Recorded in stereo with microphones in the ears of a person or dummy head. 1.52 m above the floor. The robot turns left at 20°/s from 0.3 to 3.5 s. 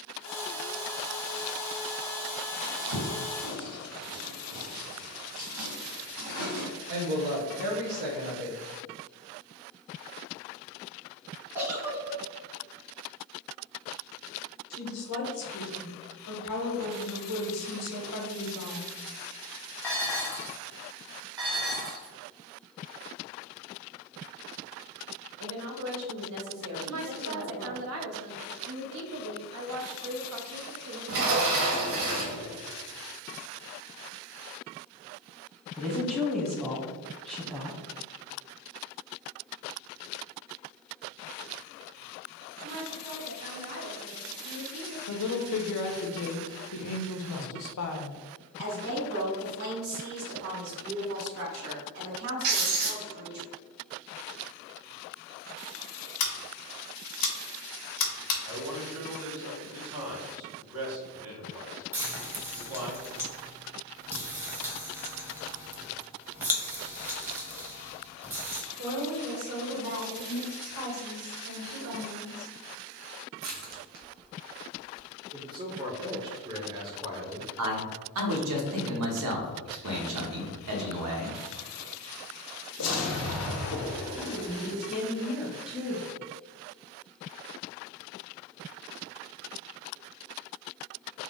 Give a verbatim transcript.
And we'll love every second of it. She disliked speaking. Her power over the words seemed so utterly gone. If an operation was necessary, to my surprise, I found that I was unable. Immediately, I watched three approximately. It isn't Julia's fault, she thought. The little figure at the gate, the angels must aspire. As day broke, the flame seized upon this beautiful structure, and the council was held for retreat. I want to journal this up to the times, rest and enterprise. Why? Slowly, the silver bag of mixed spices and two onions. So far-fetched, Greg asked quietly. I, I was just thinking to myself, explained Chunky, edging away. It's getting here, too.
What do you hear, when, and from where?
2.6 s a drawer: 40° right (ahead or behind), 1.8 m; by 6.7 s 50° right (ahead or behind), 1.8 m
6.9 s a woman speaking: 40° right (ahead or behind), 1.1 m
11.6 s a giggle: 15° right (ahead or behind), 0.8 m
14.7 s a woman speaking: 85° left, 1.2 m
19.8 s dishes clattering: 10° left (ahead or behind), 0.7 m
21.4 s dishes clattering: 15° right (ahead or behind), 0.7 m
25.4 s a woman speaking: 70° right (ahead or behind), 1.2 m
26.8 s a woman speaking: 80° right, 0.8 m
31.1 s a sliding door: 70° right (ahead or behind), 0.8 m
35.8 s a woman speaking: 10° left (ahead or behind), 0.7 m
42.6 s a woman speaking: 40° right (ahead or behind), 1.6 m
45.1 s a woman speaking: 80° left, 0.7 m
48.6 s a woman speaking: 70° right (ahead or behind), 1.9 m
52.4 s writing: 65° right (ahead or behind), 1.2 m
56.2 s scissors: 60° left (ahead or behind), 1.4 m
58.5 s a man speaking: 85° right, 1.8 m
61.9 s frying: 15° right (ahead or behind), 1.0 m
68.8 s a woman speaking: 85° right, 1.6 m
73.4 s crushing: 55° right (ahead or behind), 0.7 m
75.3 s a man speaking: 30° right (ahead or behind), 0.8 m
77.6 s a man speaking: 60° right (ahead or behind), 1.0 m
82.8 s an explosion: 80° left, 1.1 m
84.2 s a woman speaking: 5° right (ahead or behind), 1.1 m